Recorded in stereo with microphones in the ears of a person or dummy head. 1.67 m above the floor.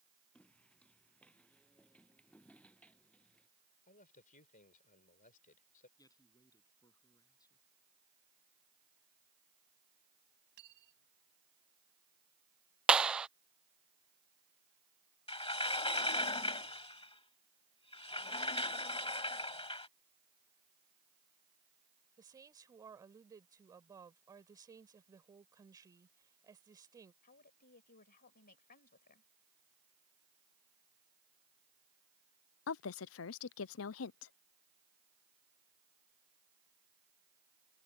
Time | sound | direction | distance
0.3 | footsteps | 10° left (ahead or behind) | ?
3.9 | a man speaking | 45° left (ahead or behind) | ?
6.0 | a man speaking | 20° left (ahead or behind) | ?
10.6 | cutlery clinking | 55° right (ahead or behind) | ?
12.9 | a clap | 5° right (ahead or behind) | ?
15.3 | a sliding door | 30° left (ahead or behind) | ?
22.2 | a woman speaking | 20° right (ahead or behind) | ?
27.2 | a woman speaking | 50° left (ahead or behind) | ?
32.7 | a woman speaking | 75° left (ahead or behind) | ?